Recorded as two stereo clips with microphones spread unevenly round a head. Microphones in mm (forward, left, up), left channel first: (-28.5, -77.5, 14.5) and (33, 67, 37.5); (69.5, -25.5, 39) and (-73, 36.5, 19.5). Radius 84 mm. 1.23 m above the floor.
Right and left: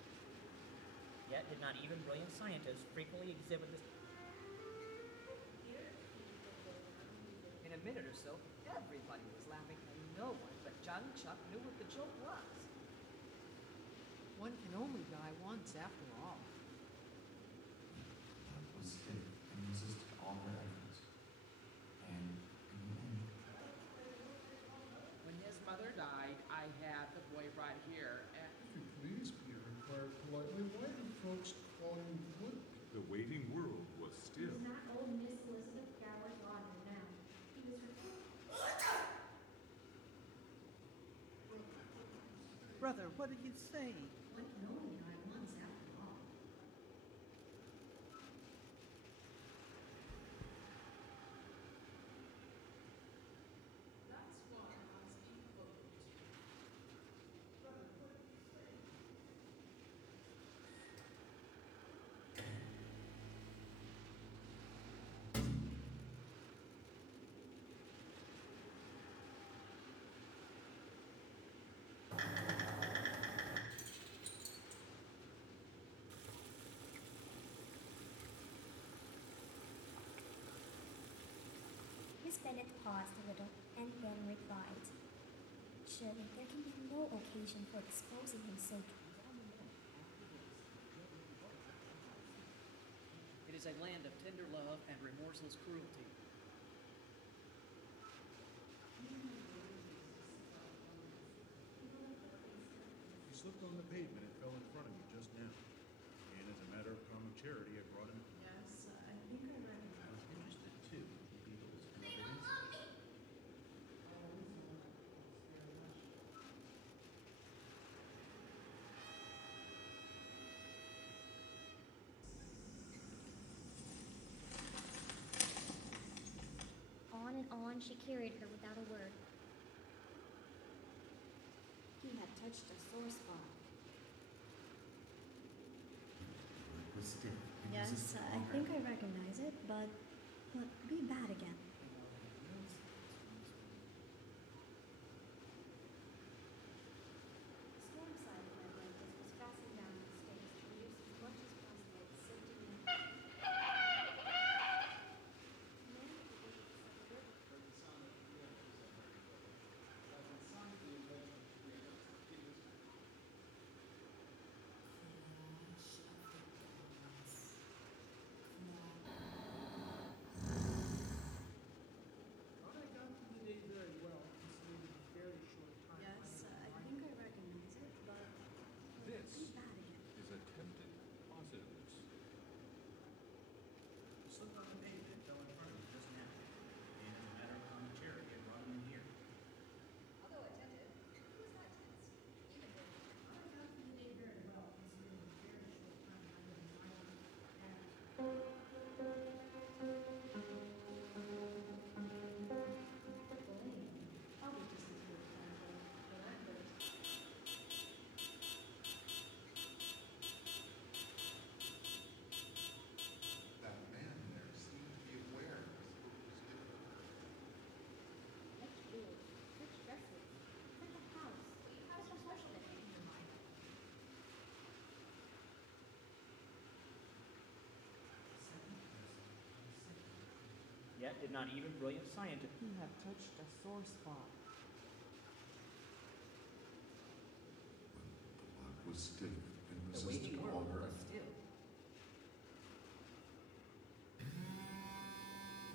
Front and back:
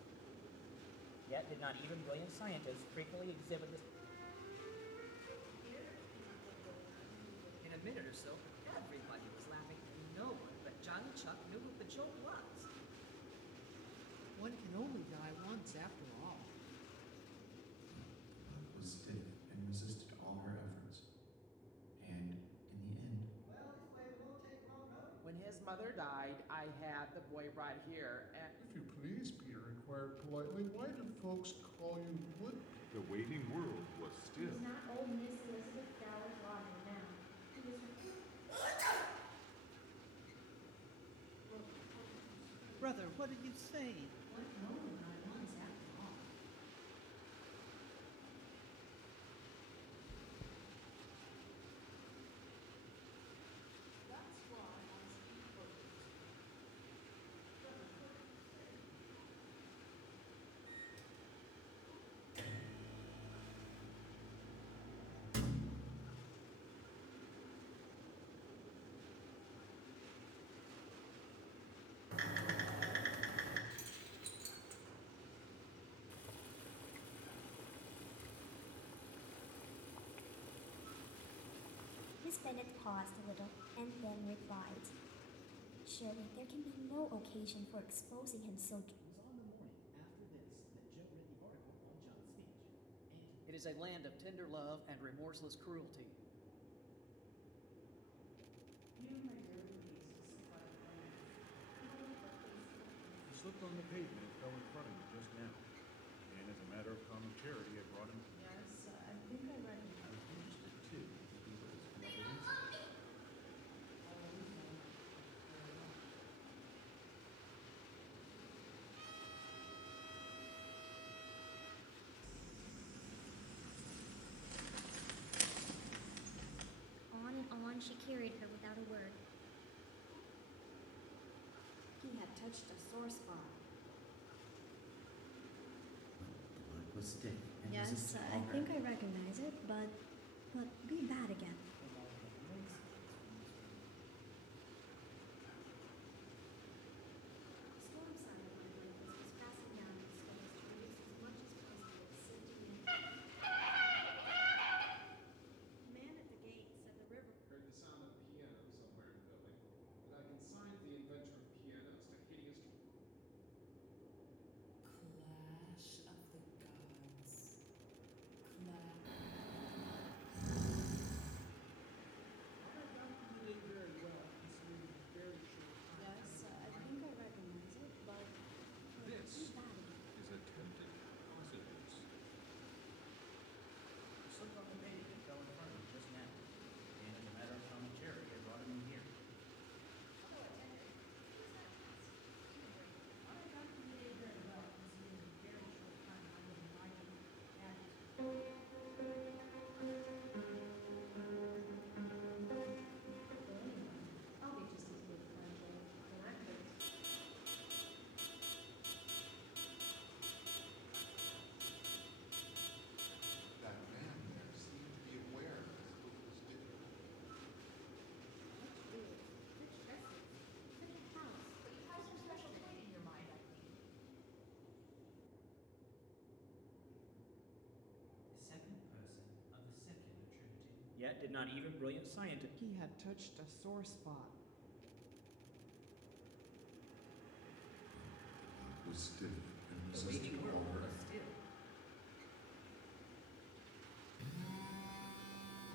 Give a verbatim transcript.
Yet did not even brilliant scientists frequently exhibit this? In a minute or so, everybody was laughing, and no one but Johnny Chuck knew what the joke was. One can only die once after all. It was stiff and resisted all her efforts. And in the end, when his mother died, I had the boy brought here. And if you please, Peter inquired politely, why do folks call you Blippi? The waiting world was still. It was not old Miss Elizabeth Fowler's lodging now. She was Brother, what did you say? What? No, not once after all. That's why I speak for this. Brother, what did you say? Miss Bennet paused a little, and then replied, "Surely there can be no occasion for exposing him so." It is a land of tender love and remorseless cruelty. He slipped on the pavement and fell in front of me just now. And as a matter of common charity, I brought him. Yes, uh, I think I recognize him. I was interested too. They don't love me! On and on she carried her without a word. He had touched a sore spot. It was stiff. Yes, uh, I think I recognize it, but, but be bad again. Yes, uh, I think I recognize it, but this is a tempting possibilities. Slipped on the pavement and fell in front of us just now. And as a matter of common charity, I brought him in here. Hello, attendant. Who's that? I got to the day very well. This is a very short time. I've been invited and I'll be just as good as when I could. That man there seemed to be aware of what was different. Which is? Which dresses? Which house? But you have some special thing in your mind. Yet did not even brilliant scientists. He had touched a sore spot. It was stiff and resisted all her.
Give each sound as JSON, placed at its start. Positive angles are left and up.
{"t": 1.3, "sound": "a man speaking", "azimuth_deg": 50, "distance_m": 0.8}
{"t": 3.9, "sound": "a flute", "azimuth_deg": 160, "distance_m": 3.5}
{"t": 5.5, "sound": "a woman speaking", "azimuth_deg": 120, "distance_m": 5.0}
{"t": 7.6, "sound": "a man speaking", "azimuth_deg": 150, "distance_m": 1.1}
{"t": 14.4, "sound": "a woman speaking", "azimuth_deg": 160, "distance_m": 0.9}
{"t": 17.9, "sound": "a man speaking", "azimuth_deg": 170, "distance_m": 3.5}
{"t": 23.5, "sound": "a man speaking", "azimuth_deg": 115, "distance_m": 4.0}
{"t": 25.2, "sound": "a woman speaking", "azimuth_deg": 90, "distance_m": 0.8}
{"t": 28.6, "sound": "a man speaking", "azimuth_deg": -110, "distance_m": 1.6}
{"t": 32.9, "sound": "a man speaking", "azimuth_deg": -120, "distance_m": 0.9}
{"t": 34.4, "sound": "a woman speaking", "azimuth_deg": 75, "distance_m": 1.7}
{"t": 38.0, "sound": "a sneeze", "azimuth_deg": 115, "distance_m": 5.5}
{"t": 41.5, "sound": "a man speaking", "azimuth_deg": 100, "distance_m": 2.5}
{"t": 42.8, "sound": "a man speaking", "azimuth_deg": 145, "distance_m": 0.7}
{"t": 44.3, "sound": "a woman speaking", "azimuth_deg": 90, "distance_m": 7.0}
{"t": 50.1, "sound": "chewing", "azimuth_deg": -95, "distance_m": 0.7}
{"t": 54.0, "sound": "a woman speaking", "azimuth_deg": 95, "distance_m": 5.0}
{"t": 57.6, "sound": "a man speaking", "azimuth_deg": 115, "distance_m": 5.0}
{"t": 60.7, "sound": "a microwave", "azimuth_deg": 110, "distance_m": 3.0}
{"t": 65.3, "sound": "a thud", "azimuth_deg": 160, "distance_m": 1.4}
{"t": 72.1, "sound": "typing on a keyboard", "azimuth_deg": 125, "distance_m": 1.9}
{"t": 73.7, "sound": "keys jangling", "azimuth_deg": 130, "distance_m": 2.5}
{"t": 76.1, "sound": "boiling", "azimuth_deg": 60, "distance_m": 0.7}
{"t": 82.2, "sound": "a woman speaking", "azimuth_deg": -85, "distance_m": 0.9}
{"t": 89.0, "sound": "a man speaking", "azimuth_deg": 120, "distance_m": 1.2}
{"t": 93.5, "sound": "a man speaking", "azimuth_deg": 100, "distance_m": 0.8}
{"t": 98.9, "sound": "a woman speaking", "azimuth_deg": 85, "distance_m": 3.5}
{"t": 101.8, "sound": "a woman speaking", "azimuth_deg": 90, "distance_m": 4.0}
{"t": 103.3, "sound": "a man speaking", "azimuth_deg": -105, "distance_m": 1.0}
{"t": 108.3, "sound": "a woman speaking", "azimuth_deg": 75, "distance_m": 2.0}
{"t": 110.0, "sound": "a man speaking", "azimuth_deg": -135, "distance_m": 1.0}
{"t": 112.0, "sound": "crying", "azimuth_deg": 110, "distance_m": 4.5}
{"t": 114.0, "sound": "a woman speaking", "azimuth_deg": 90, "distance_m": 6.0}
{"t": 119.0, "sound": "a trumpet", "azimuth_deg": 115, "distance_m": 1.2}
{"t": 122.2, "sound": "crumpling", "azimuth_deg": -165, "distance_m": 1.3}
{"t": 127.1, "sound": "a woman speaking", "azimuth_deg": 165, "distance_m": 0.7}
{"t": 132.0, "sound": "a woman speaking", "azimuth_deg": -160, "distance_m": 1.8}
{"t": 136.2, "sound": "a man speaking", "azimuth_deg": 65, "distance_m": 3.0}
{"t": 137.6, "sound": "a woman speaking", "azimuth_deg": 115, "distance_m": 0.9}
{"t": 141.8, "sound": "a man speaking", "azimuth_deg": 60, "distance_m": 2.5}
{"t": 147.8, "sound": "a woman speaking", "azimuth_deg": 155, "distance_m": 3.5}
{"t": 152.9, "sound": "a scream", "azimuth_deg": 175, "distance_m": 1.8}
{"t": 155.8, "sound": "a woman speaking", "azimuth_deg": 125, "distance_m": 1.7}
{"t": 157.4, "sound": "a man speaking", "azimuth_deg": 130, "distance_m": 2.5}
{"t": 164.8, "sound": "a woman speaking", "azimuth_deg": 65, "distance_m": 4.5}
{"t": 169.1, "sound": "snoring", "azimuth_deg": 150, "distance_m": 0.8}
{"t": 172.6, "sound": "a woman speaking", "azimuth_deg": -150, "distance_m": 1.8}
{"t": 175.9, "sound": "a woman speaking", "azimuth_deg": 95, "distance_m": 1.4}
{"t": 179.0, "sound": "a man speaking", "azimuth_deg": 170, "distance_m": 1.1}
{"t": 184.2, "sound": "a man speaking", "azimuth_deg": 80, "distance_m": 2.5}
{"t": 190.2, "sound": "a woman speaking", "azimuth_deg": 130, "distance_m": 4.5}
{"t": 193.2, "sound": "a woman speaking", "azimuth_deg": 80, "distance_m": 6.5}
{"t": 198.2, "sound": "a piano", "azimuth_deg": 130, "distance_m": 2.5}
{"t": 203.5, "sound": "a woman speaking", "azimuth_deg": 110, "distance_m": 3.5}
{"t": 206.8, "sound": "an alarm", "azimuth_deg": -135, "distance_m": 2.0}
{"t": 213.6, "sound": "a man speaking", "azimuth_deg": 100, "distance_m": 2.5}
{"t": 218.6, "sound": "a woman speaking", "azimuth_deg": 155, "distance_m": 2.0}
{"t": 221.6, "sound": "a woman speaking", "azimuth_deg": 70, "distance_m": 7.0}
{"t": 228.3, "sound": "a man speaking", "azimuth_deg": 80, "distance_m": 7.0}
{"t": 231.0, "sound": "a man speaking", "azimuth_deg": 165, "distance_m": 1.2}
{"t": 232.6, "sound": "a woman speaking", "azimuth_deg": 145, "distance_m": 0.5}
{"t": 237.9, "sound": "a man speaking", "azimuth_deg": 155, "distance_m": 2.5}
{"t": 239.9, "sound": "a man speaking", "azimuth_deg": 135, "distance_m": 2.0}
{"t": 244.2, "sound": "a phone buzzing", "azimuth_deg": 90, "distance_m": 1.9}